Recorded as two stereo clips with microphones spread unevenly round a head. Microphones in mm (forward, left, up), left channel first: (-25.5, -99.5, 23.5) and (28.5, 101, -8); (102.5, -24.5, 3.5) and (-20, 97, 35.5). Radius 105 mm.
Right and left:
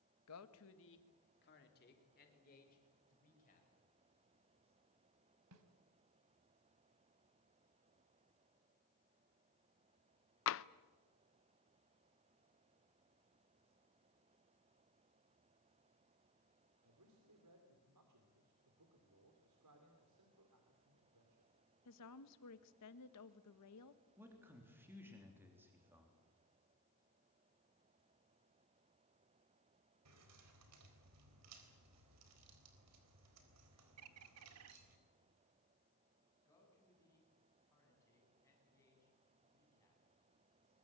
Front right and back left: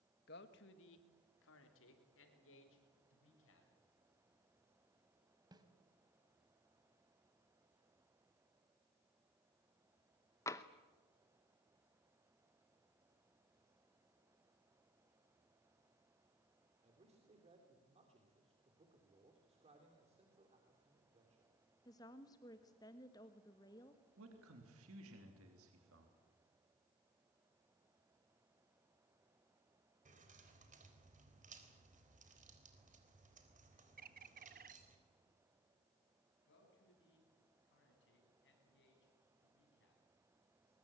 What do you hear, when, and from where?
0.3 s a man speaking: 90° right, 1.5 m; by 3.7 s 50° right, 6.5 m
5.5 s a snare drum: 75° left, 2.0 m
10.5 s tapping: 125° right, 0.6 m
16.8 s a man speaking: 80° left, 3 m
21.9 s a woman speaking: 120° right, 1.3 m
24.2 s a man speaking: 155° left, 3 m
30.1 s keys jangling: 90° left, 4 m
34.0 s a bird: 95° left, 1.5 m
36.5 s a man speaking: 30° right, 8.5 m